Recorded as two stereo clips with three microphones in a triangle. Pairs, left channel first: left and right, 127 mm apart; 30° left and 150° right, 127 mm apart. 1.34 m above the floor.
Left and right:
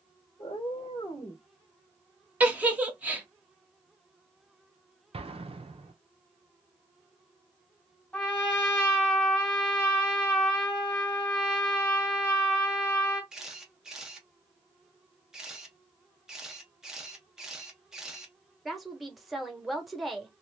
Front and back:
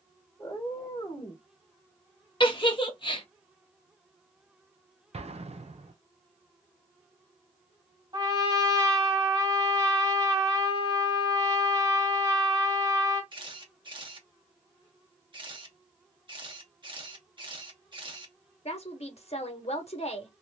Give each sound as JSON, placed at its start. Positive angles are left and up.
{"t": 0.4, "sound": "a cat meowing", "azimuth_deg": 90, "distance_m": 1.5}
{"t": 2.4, "sound": "a giggle", "azimuth_deg": -15, "distance_m": 0.8}
{"t": 5.1, "sound": "an explosion", "azimuth_deg": -125, "distance_m": 0.6}
{"t": 8.1, "sound": "a trumpet", "azimuth_deg": 170, "distance_m": 1.8}
{"t": 13.3, "sound": "a camera shutter", "azimuth_deg": -175, "distance_m": 1.0}
{"t": 18.6, "sound": "a woman speaking", "azimuth_deg": 0, "distance_m": 0.8}